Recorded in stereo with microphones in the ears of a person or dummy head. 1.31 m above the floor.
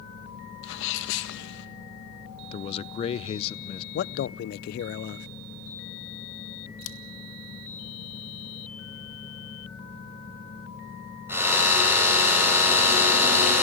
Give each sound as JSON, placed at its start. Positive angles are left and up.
{"t": 0.6, "sound": "a sneeze", "side_deg": 75, "distance_m": 1.7}
{"t": 2.5, "sound": "a man speaking", "side_deg": 40, "distance_m": 0.7}
{"t": 3.9, "sound": "a man speaking", "side_deg": 60, "distance_m": 0.6}
{"t": 6.8, "sound": "scissors", "side_deg": 55, "distance_m": 1.8}
{"t": 11.3, "sound": "a drill", "side_deg": -15, "distance_m": 7.5}